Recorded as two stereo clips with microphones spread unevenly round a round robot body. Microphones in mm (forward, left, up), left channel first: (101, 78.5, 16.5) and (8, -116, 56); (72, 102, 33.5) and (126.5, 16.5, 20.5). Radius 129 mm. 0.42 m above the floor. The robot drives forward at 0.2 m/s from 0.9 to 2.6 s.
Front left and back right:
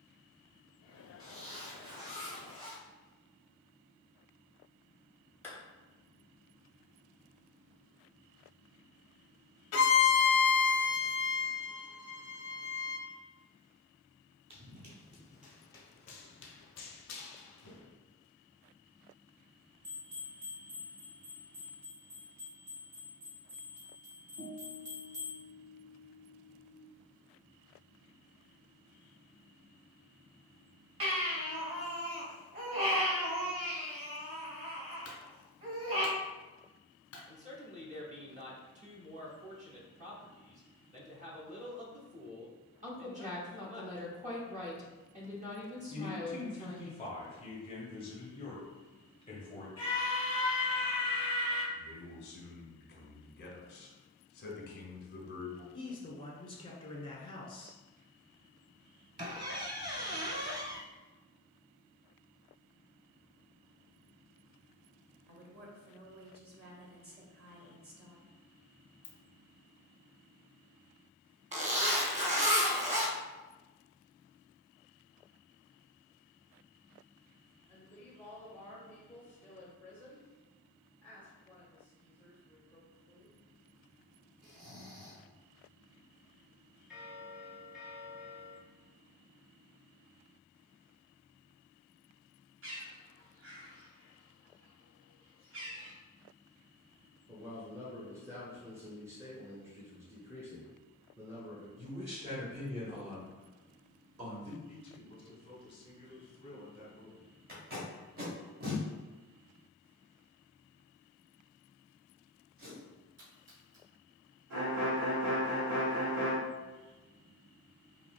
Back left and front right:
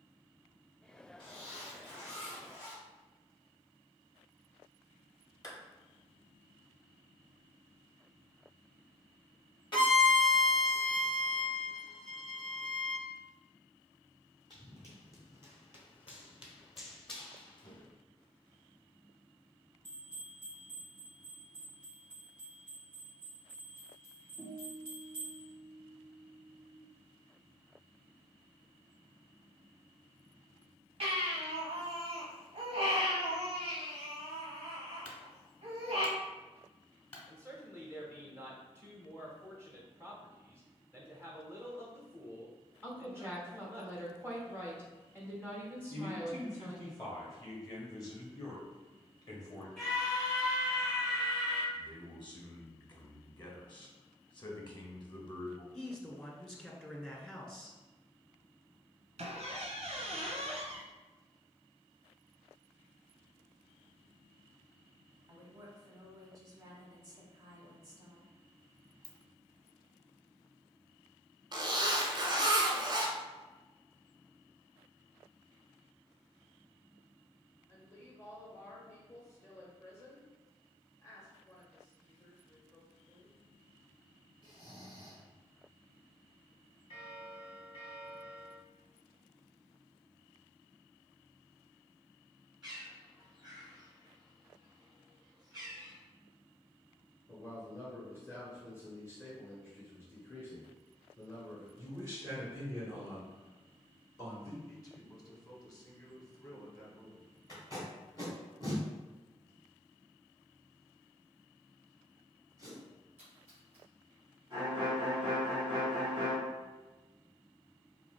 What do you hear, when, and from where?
1.2 s a zipper: 170° left, 1.3 m
5.4 s a clap: 110° left, 1.2 m
9.7 s a violin: 75° left, 0.7 m
14.5 s running footsteps: 155° right, 0.9 m; by 17.9 s 85° left, 1.4 m
19.8 s a bell: 125° right, 1.8 m
24.4 s a guitar: 145° right, 1.2 m
31.0 s a baby crying: 95° right, 1.5 m
35.0 s a clunk: 95° left, 1.5 m
37.3 s a man speaking: 160° right, 0.8 m
42.8 s a woman speaking: 165° right, 1.0 m
45.9 s a man speaking: 85° left, 0.8 m
49.8 s a scream: 65° left, 1.3 m
51.8 s a man speaking: 80° left, 1.3 m
55.7 s a man speaking: 45° left, 1.0 m
59.2 s a squeak: 65° right, 0.9 m
65.3 s a woman speaking: 90° right, 1.0 m
69.0 s a ringtone: 85° left, 1.1 m
71.5 s a zipper: 55° right, 0.9 m
77.7 s a woman speaking: 100° left, 0.8 m
84.4 s snoring: 100° right, 1.8 m
86.9 s a bell: 150° left, 0.7 m
92.6 s a bird: 135° right, 0.9 m
97.3 s a man speaking: 160° left, 1.1 m
101.8 s a man speaking: straight behind, 1.3 m
104.7 s a man speaking: 85° left, 1.2 m
107.5 s tape being pulled: 170° right, 0.8 m
113.2 s a splash: 105° right, 1.8 m
114.5 s a violin: 135° right, 1.9 m